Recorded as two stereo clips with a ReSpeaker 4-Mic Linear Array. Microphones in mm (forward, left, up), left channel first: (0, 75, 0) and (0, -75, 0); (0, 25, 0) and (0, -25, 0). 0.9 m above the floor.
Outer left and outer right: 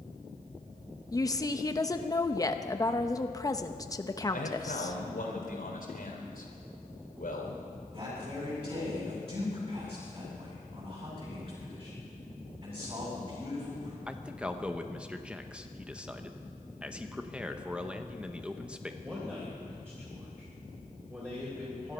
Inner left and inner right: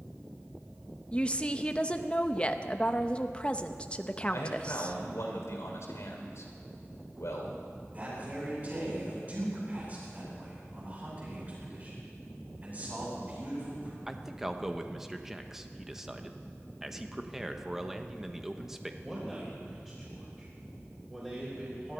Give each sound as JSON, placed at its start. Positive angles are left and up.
{"t": 1.1, "sound": "a woman speaking", "side_deg": 25, "distance_m": 0.7}
{"t": 4.3, "sound": "a man speaking", "side_deg": 70, "distance_m": 3.0}
{"t": 7.9, "sound": "a man speaking", "side_deg": -40, "distance_m": 7.5}
{"t": 14.1, "sound": "a man speaking", "side_deg": -5, "distance_m": 1.0}
{"t": 19.0, "sound": "a man speaking", "side_deg": -15, "distance_m": 3.0}